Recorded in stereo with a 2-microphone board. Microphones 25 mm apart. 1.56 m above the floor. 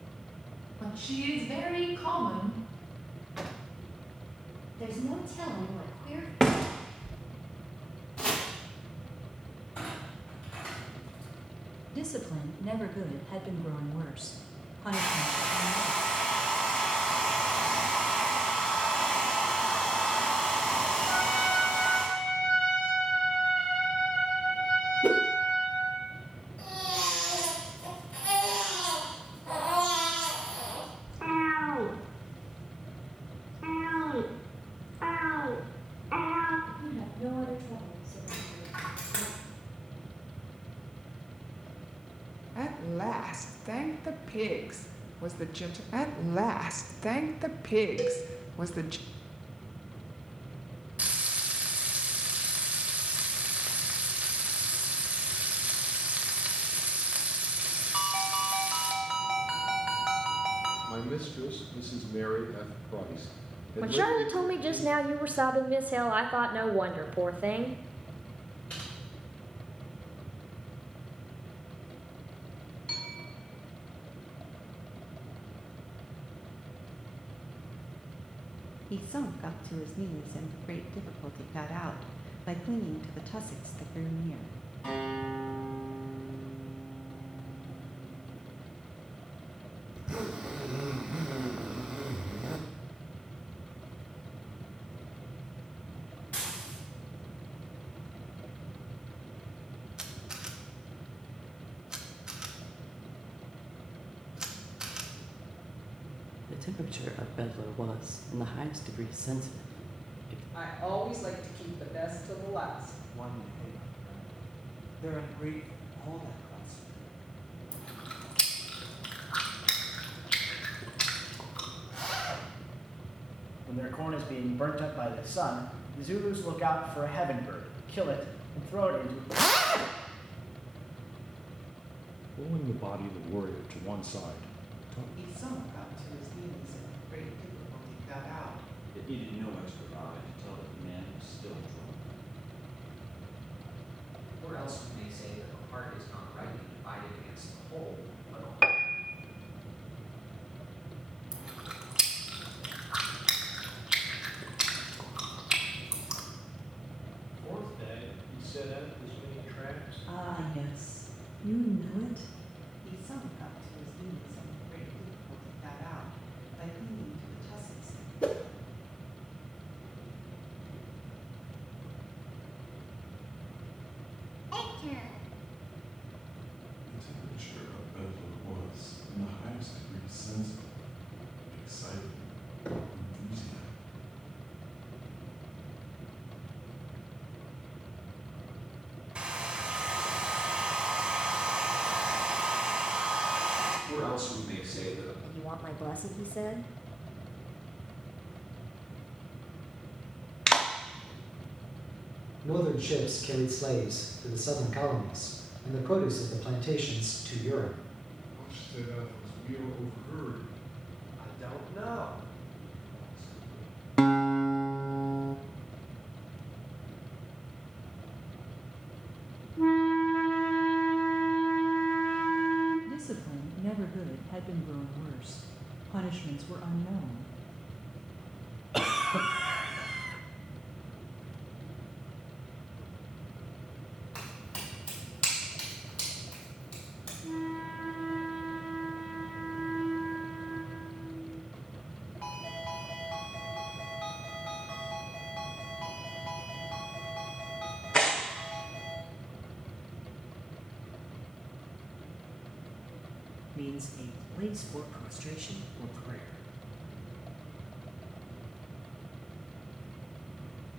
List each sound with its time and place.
0.8 s a woman speaking: 85° left, 2.5 m
3.4 s a drawer: 5° right (ahead or behind), 0.7 m
4.8 s a woman speaking: 75° left (ahead or behind), 3 m
6.4 s a door slam: 15° left (ahead or behind), 1.1 m
8.2 s chopping: 40° left (ahead or behind), 1.2 m
9.8 s a clunk: 45° left (ahead or behind), 4 m
11.9 s a woman speaking: 25° left (ahead or behind), 0.9 m
14.9 s a hair dryer: 55° left (ahead or behind), 1.9 m
21.1 s a trumpet: 60° left (ahead or behind), 1.2 m
25.0 s a whoosh: 70° right (ahead or behind), 0.8 m
26.6 s a baby crying: 75° left (ahead or behind), 4.5 m
31.1 s a cat meowing: 25° right (ahead or behind), 0.8 m
36.7 s a woman speaking: 30° left (ahead or behind), 4 m
38.3 s a dropped coin: 60° left (ahead or behind), 1.9 m
42.5 s a woman speaking: centre (ahead or behind), 0.8 m
45.9 s a woman speaking: 5° left (ahead or behind), 0.6 m
48.0 s a cowbell: 10° left (ahead or behind), 1.1 m
51.0 s frying: 80° right, 0.6 m
57.9 s a ringtone: 25° right (ahead or behind), 0.7 m
60.9 s a man speaking: 70° left (ahead or behind), 1.2 m
63.8 s a woman speaking: 85° right, 0.5 m
68.7 s typing on a keyboard: 65° left (ahead or behind), 4.5 m
72.9 s a bell: 35° left (ahead or behind), 1.7 m
78.9 s a woman speaking: 55° left (ahead or behind), 0.5 m
84.8 s a guitar: 80° left, 4 m
89.9 s a zipper: 30° right (ahead or behind), 1.4 m
96.3 s dishes clattering: 75° left (ahead or behind), 3 m
100.0 s a camera shutter: 25° right (ahead or behind), 0.7 m
106.5 s a man speaking: 45° right (ahead or behind), 0.6 m
110.5 s a woman speaking: 60° left (ahead or behind), 2.5 m
113.1 s a man speaking: 70° left (ahead or behind), 1.1 m
117.7 s chewing: 40° left (ahead or behind), 0.8 m
121.9 s a zipper: 35° left (ahead or behind), 1.6 m
123.7 s a man speaking: 70° left (ahead or behind), 1.2 m
129.3 s a zipper: 5° left (ahead or behind), 0.5 m
132.4 s a man speaking: 45° left (ahead or behind), 0.5 m
135.2 s a woman speaking: 30° left (ahead or behind), 2.5 m
138.9 s a man speaking: 55° left (ahead or behind), 2.5 m
144.4 s a man speaking: 60° left (ahead or behind), 3.5 m
148.6 s a piano: 15° left (ahead or behind), 0.6 m
151.3 s chewing: 20° right (ahead or behind), 0.9 m
157.3 s a man speaking: 70° left (ahead or behind), 3 m
160.1 s a woman speaking: 65° left (ahead or behind), 1.0 m
162.8 s a woman speaking: 65° left (ahead or behind), 3.5 m
168.2 s a whoosh: 50° left (ahead or behind), 0.7 m
174.5 s a child speaking: 30° left (ahead or behind), 0.7 m
176.9 s a man speaking: 50° left (ahead or behind), 3.5 m
182.7 s knocking: 50° left (ahead or behind), 0.9 m
189.2 s a hair dryer: 45° right (ahead or behind), 0.7 m
193.9 s a man speaking: 75° left (ahead or behind), 2.5 m
195.2 s a woman speaking: 75° left (ahead or behind), 0.7 m
200.5 s a clap: 25° left (ahead or behind), 0.6 m
202.4 s a man speaking: 60° left (ahead or behind), 2 m
208.4 s a man speaking: 55° left (ahead or behind), 2 m
211.2 s a man speaking: 60° left (ahead or behind), 1.4 m
214.0 s a guitar: 20° left (ahead or behind), 0.6 m
219.6 s a flute: 50° left (ahead or behind), 0.6 m
222.9 s a woman speaking: 10° left (ahead or behind), 0.5 m
228.7 s a cough: 5° right (ahead or behind), 0.7 m
234.2 s footsteps: 50° left (ahead or behind), 2.5 m
237.2 s a flute: 20° right (ahead or behind), 0.7 m
242.2 s a ringtone: 55° left (ahead or behind), 1.4 m
247.9 s tearing paper: 35° left (ahead or behind), 0.9 m
253.6 s a man speaking: 5° left (ahead or behind), 0.7 m